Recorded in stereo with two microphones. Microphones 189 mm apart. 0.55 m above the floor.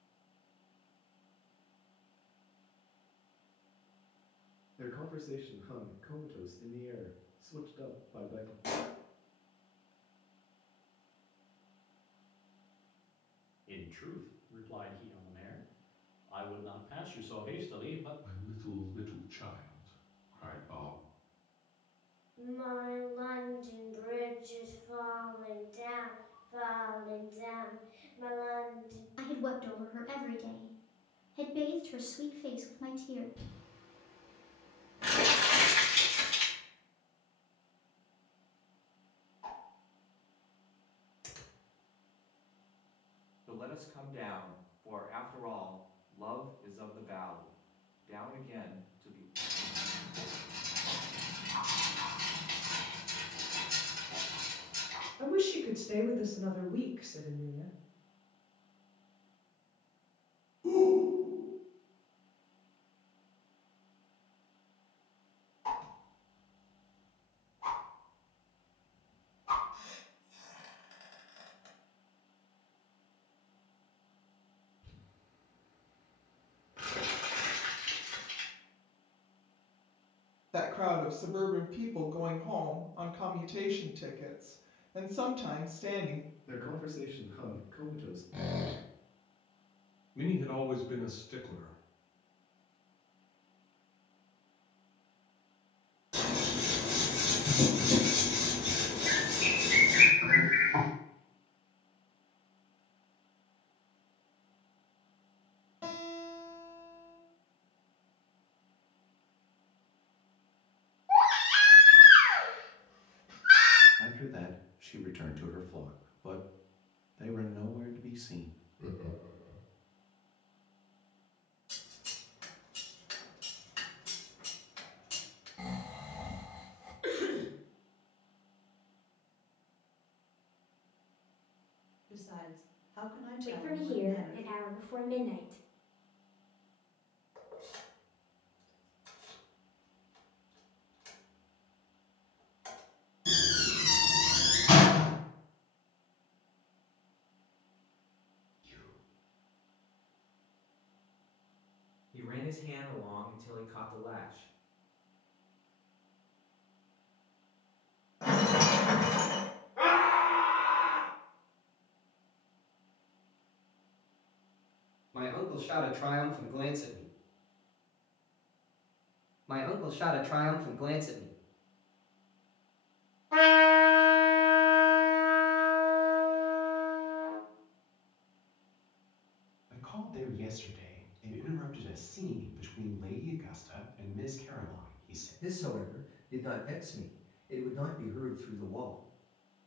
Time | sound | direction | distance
4.8 | a man speaking | 10° left (ahead or behind) | 1.0 m
8.6 | a pop | 60° left (ahead or behind) | 0.8 m
13.7 | a man speaking | 45° left (ahead or behind) | 0.9 m
18.2 | a man speaking | 20° left (ahead or behind) | 1.0 m
22.4 | singing | 70° right (ahead or behind) | 0.8 m
29.2 | a woman speaking | 25° left (ahead or behind) | 0.7 m
33.4 | crumpling | 35° right (ahead or behind) | 1.0 m
39.4 | a whoosh | 30° left (ahead or behind) | 0.7 m
41.2 | a finger snap | 20° left (ahead or behind) | 0.9 m
43.5 | a man speaking | 10° right (ahead or behind) | 0.7 m
49.4 | dripping | 50° right (ahead or behind) | 0.7 m
55.2 | a woman speaking | 45° right (ahead or behind) | 1.0 m
60.6 | a shout | 15° left (ahead or behind) | 0.6 m
65.7 | a whoosh | 30° left (ahead or behind) | 0.7 m
69.7 | a squeak | 65° left (ahead or behind) | 0.9 m
74.8 | crumpling | 45° right (ahead or behind) | 0.8 m
80.5 | a woman speaking | 30° right (ahead or behind) | 0.7 m
86.5 | a man speaking | 15° left (ahead or behind) | 1.6 m
88.3 | a squeak | 10° right (ahead or behind) | 0.6 m
90.2 | a man speaking | 25° left (ahead or behind) | 1.1 m
96.1 | scissors | 20° right (ahead or behind) | 1.5 m
99.1 | a bird | 55° right (ahead or behind) | 0.6 m
105.8 | a guitar | 10° right (ahead or behind) | 0.9 m
111.1 | a baby crying | 5° right (ahead or behind) | 1.0 m
114.0 | a man speaking | centre (ahead or behind) | 0.6 m
118.8 | laughter | 5° right (ahead or behind) | 0.9 m
121.7 | scissors | 30° left (ahead or behind) | 1.3 m
125.6 | snoring | 5° right (ahead or behind) | 0.6 m
127.0 | a cough | 35° right (ahead or behind) | 0.7 m
132.1 | a woman speaking | 40° left (ahead or behind) | 1.1 m
133.4 | a woman speaking | 25° left (ahead or behind) | 1.0 m
137.3 | keys jangling | 10° right (ahead or behind) | 1.3 m
143.2 | a door slam | 35° left (ahead or behind) | 1.3 m
148.6 | whispering | 20° right (ahead or behind) | 1.7 m
152.1 | a man speaking | 20° left (ahead or behind) | 1.1 m
158.2 | a rattle | 15° left (ahead or behind) | 0.6 m
159.8 | a scream | 10° left (ahead or behind) | 1.3 m
165.1 | a man speaking | 45° left (ahead or behind) | 1.0 m
169.5 | a man speaking | 5° right (ahead or behind) | 0.7 m
173.3 | a trumpet | 20° right (ahead or behind) | 1.7 m
179.7 | a woman speaking | 5° right (ahead or behind) | 1.4 m
185.4 | a man speaking | 40° left (ahead or behind) | 1.6 m